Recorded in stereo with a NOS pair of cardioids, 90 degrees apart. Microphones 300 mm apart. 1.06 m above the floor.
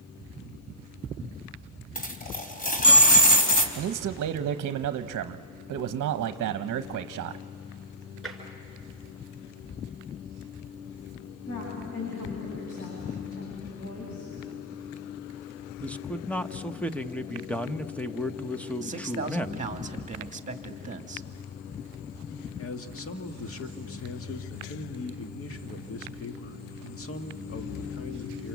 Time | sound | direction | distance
1.9 | a dropped coin | 25° left | 3.5 m
3.8 | a man speaking | 60° right | 0.9 m
8.2 | tapping | straight ahead | 4.5 m
11.5 | a woman speaking | 45° left | 9.5 m
15.8 | a man speaking | 5° left | 1.0 m
18.8 | a man speaking | 25° right | 2.5 m
22.6 | a man speaking | 45° left | 1.9 m